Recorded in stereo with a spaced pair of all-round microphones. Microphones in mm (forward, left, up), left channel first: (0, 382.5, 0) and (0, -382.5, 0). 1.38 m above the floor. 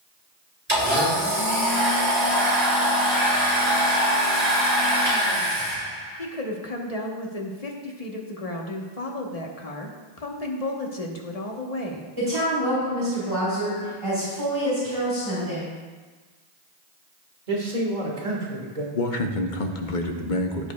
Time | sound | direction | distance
0.7 | a blender | 15° right (ahead or behind) | 3 m
6.2 | a woman speaking | 50° left (ahead or behind) | 1.2 m
12.2 | a woman speaking | 40° right (ahead or behind) | 3.5 m
17.5 | a man speaking | 70° right (ahead or behind) | 1.9 m
18.9 | a man speaking | 80° left | 0.9 m